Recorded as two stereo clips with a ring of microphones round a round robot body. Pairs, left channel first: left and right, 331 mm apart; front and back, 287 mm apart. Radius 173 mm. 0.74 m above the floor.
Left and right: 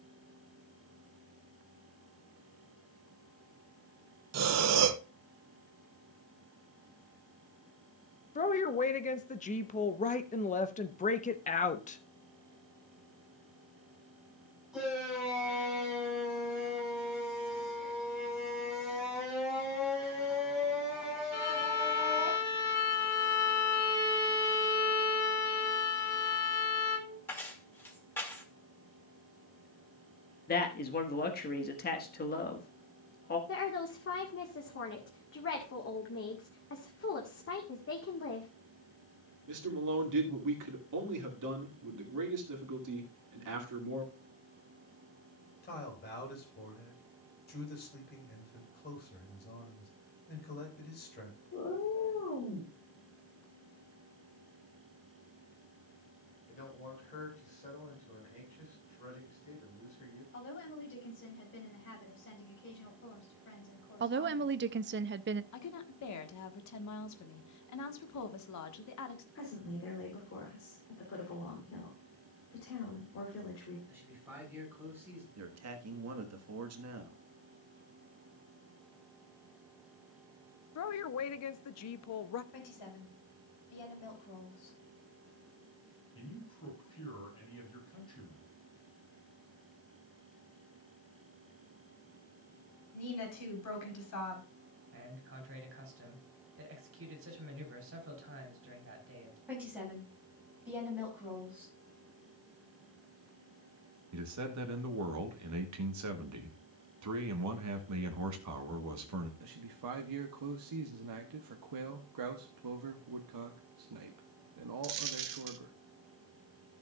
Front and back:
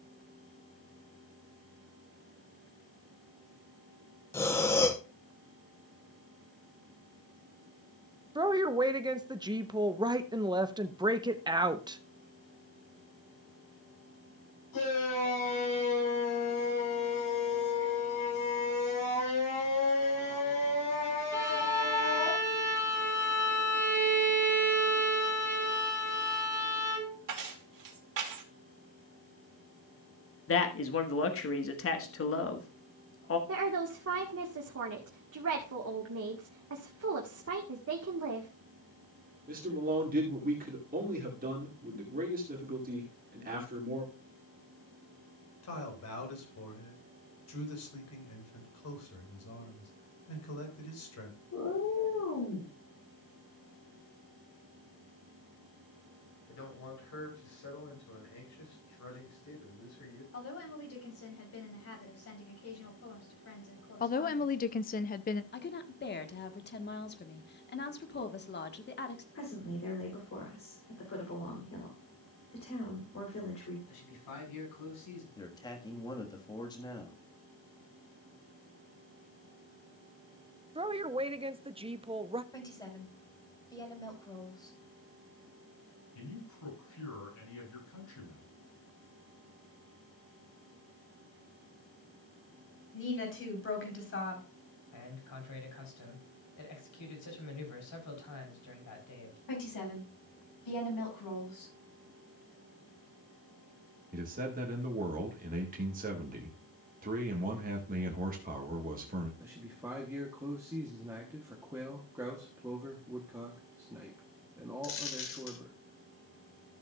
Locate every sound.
4.3 s breathing: 80° right, 0.7 m
8.3 s a woman speaking: 125° left, 0.8 m
14.7 s a shout: straight ahead, 4.5 m
21.3 s a violin: 100° left, 3 m
27.3 s keys jangling: 175° left, 2 m
30.5 s a man speaking: 30° left, 1.4 m
33.5 s a woman speaking: 145° left, 1.6 m
39.5 s a man speaking: 120° right, 2.5 m
45.6 s a man speaking: 30° left, 4 m
51.5 s a cat meowing: 30° left, 7 m
56.5 s a man speaking: 20° left, 6 m
60.3 s a woman speaking: 35° left, 5.5 m
64.0 s a woman speaking: 45° right, 0.5 m
65.5 s a woman speaking: 55° left, 1.5 m
69.3 s a woman speaking: 40° left, 3.5 m
73.9 s a man speaking: 5° right, 5 m
75.4 s a man speaking: 75° right, 1.4 m
80.8 s a woman speaking: 110° left, 0.8 m
82.5 s a woman speaking: 75° left, 4 m
86.2 s a man speaking: 15° left, 8.5 m
92.9 s a woman speaking: 45° left, 4 m
94.9 s a man speaking: 40° right, 3.5 m
99.5 s a woman speaking: 5° right, 6.5 m
104.1 s a man speaking: 120° right, 1.3 m
109.4 s a man speaking: 100° right, 0.9 m
114.8 s a dropped coin: 55° right, 1.0 m